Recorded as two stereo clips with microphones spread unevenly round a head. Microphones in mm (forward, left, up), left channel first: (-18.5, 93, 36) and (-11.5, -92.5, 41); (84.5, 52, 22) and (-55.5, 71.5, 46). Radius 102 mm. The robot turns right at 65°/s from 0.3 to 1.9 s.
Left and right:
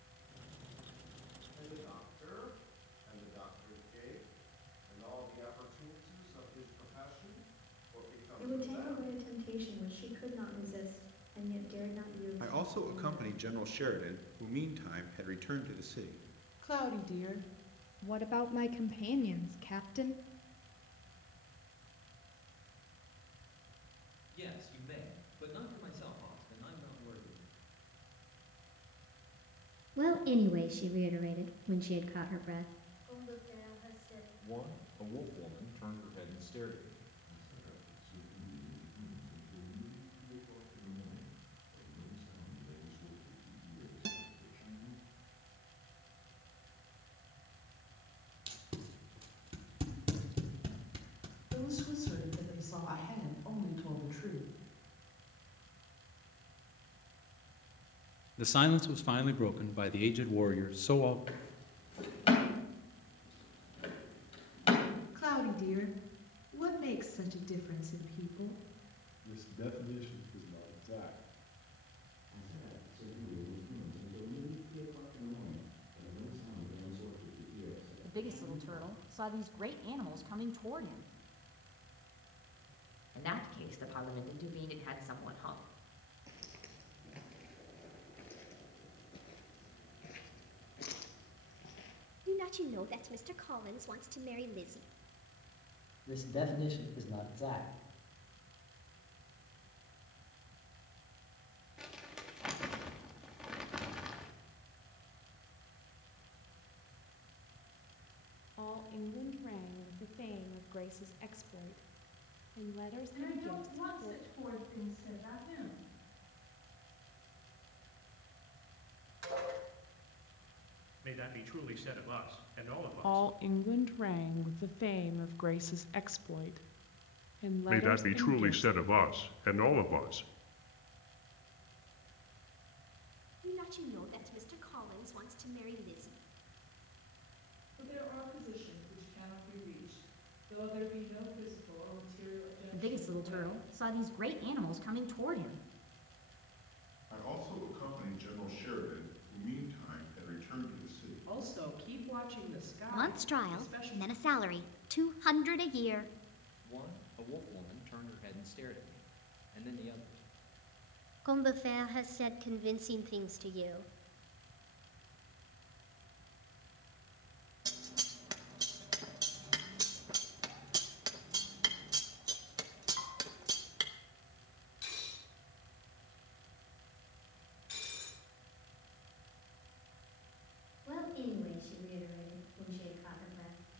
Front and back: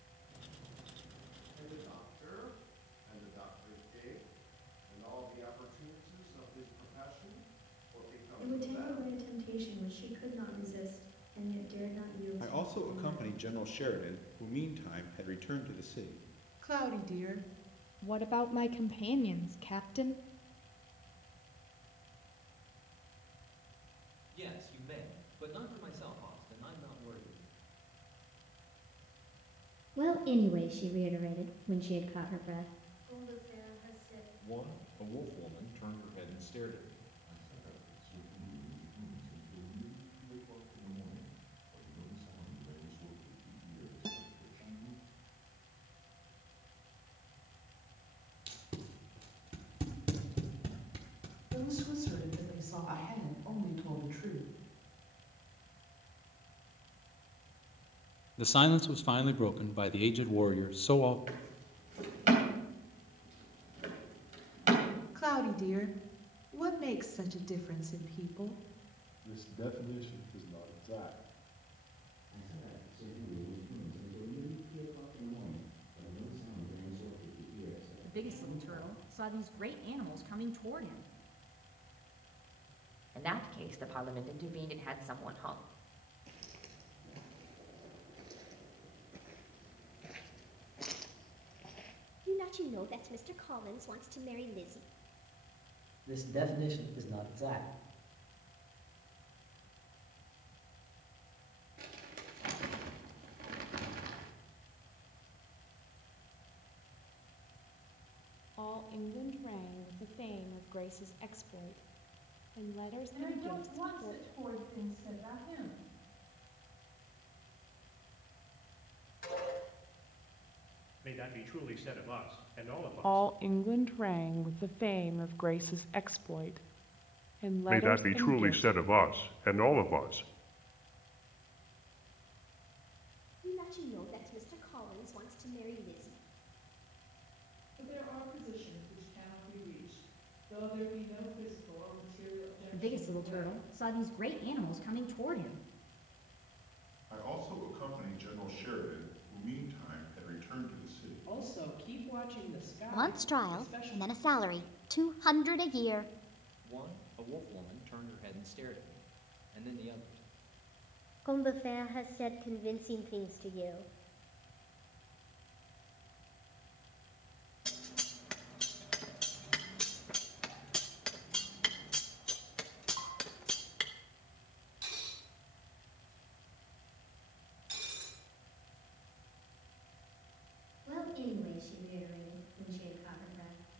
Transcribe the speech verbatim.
and the doctor, and the doctorate gig, and all the opportunities of his profession, what becomes It would take away a temptation which she could not resist, and yet dared not yield to. I also accompanied General Sheridan, who meantime had returned to the city. Cloudy, dear. What about my companions, Captain? Yes, you may, but not for myself, Austin. I'm not worthy. Well, anyway, she reiterated, when she had caught her breath. One, a wolf woman, turned her head and stared at me. I sat up and circled the empty rooms until nearly two o'clock in the morning, playing no sound remains what would keep me awake. Those who asserted that they saw a hand only told the truth. The silence was finally broken by the aged warrior so all... Cloudy, dear, what makes such a difference in people? This definition is not exact. I sat up, circling the empty rooms until nearly three o'clock in the morning, playing no sound remains what could keep me awake. The biggest little turtle saw these great animals coming toward him. In that case, the Parliament intervened and had someone hung. Do not you know that Mister Collins wants to marry Lizzie? This definition is not exact. All England rang with the fame of Grace's exploit, and letters and, and I don't want such horrid things said about him. May that be truly said of us, and all of us. All England rang with the fame of Grace's exploit, and letters May that be truly said of us, and all of us. Do not you know that Mister Collins wants to marry Lizzie? But there are positions which cannot be reached, though there be no physical or material objection. The biggest little turtle saw these great animals coming toward him. I also accompanied General Sheridan, who meantime had returned to the city. Also, keep watching the sky. A month's trial, especially... and then a salary, two hundred a year. One, a wolf woman, turned her head and stared at me, and then the others. Combeferre has said convincing things to you. Well, anyway, she reiterated, when she had caught her breath.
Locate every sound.
1.5 s a man speaking: 155° left, 9 m; by 9.4 s straight behind, 9 m
8.4 s a woman speaking: 170° right, 5 m
12.4 s a man speaking: 50° right, 1.0 m
16.6 s a woman speaking: 150° left, 1.7 m
18.0 s a woman speaking: 40° left, 0.6 m
24.3 s a man speaking: 135° left, 3 m
30.0 s a woman speaking: 130° right, 0.9 m
33.0 s a woman speaking: 165° left, 5.5 m
34.4 s a man speaking: 20° left, 1.8 m
37.3 s a man speaking: 120° left, 9 m
44.0 s a guitar: 120° right, 1.1 m
48.5 s tape being pulled: 140° right, 1.4 m
51.5 s a woman speaking: 165° left, 7.5 m
58.4 s a man speaking: 40° left, 0.8 m
61.3 s a drawer: 150° left, 3 m
65.2 s a woman speaking: 80° left, 1.9 m
69.2 s a man speaking: 50° left, 1.8 m
72.3 s a man speaking: 135° right, 4.5 m
78.0 s a woman speaking: 155° right, 1.3 m
83.2 s a woman speaking: 90° left, 2 m
86.3 s footsteps: 160° right, 2.5 m; by 92.0 s 80° left, 2.5 m
92.3 s a woman speaking: 135° right, 0.9 m
96.1 s a man speaking: 155° left, 3 m
101.8 s crumpling: 175° right, 1.5 m
108.6 s a woman speaking: 40° left, 1.2 m
113.1 s a woman speaking: 115° left, 9.5 m
119.2 s dishes clattering: 55° right, 3 m
121.0 s a man speaking: 100° right, 1.8 m
123.0 s a woman speaking: 70° left, 0.6 m
127.7 s a man speaking: 70° left, 0.8 m
133.4 s a woman speaking: 80° right, 1.6 m
137.8 s a woman speaking: 130° right, 5 m
142.7 s a woman speaking: 55° right, 0.9 m
147.1 s a man speaking: 135° left, 9 m
151.3 s a woman speaking: 70° right, 3 m
152.9 s a woman speaking: 55° left, 0.6 m
156.6 s a man speaking: 135° left, 1.6 m
161.2 s a woman speaking: 85° right, 0.6 m
167.7 s scissors: 110° right, 0.6 m
173.0 s dishes clattering: 125° right, 3 m
174.8 s cutlery clinking: 115° left, 6.5 m
180.8 s a woman speaking: 170° left, 6 m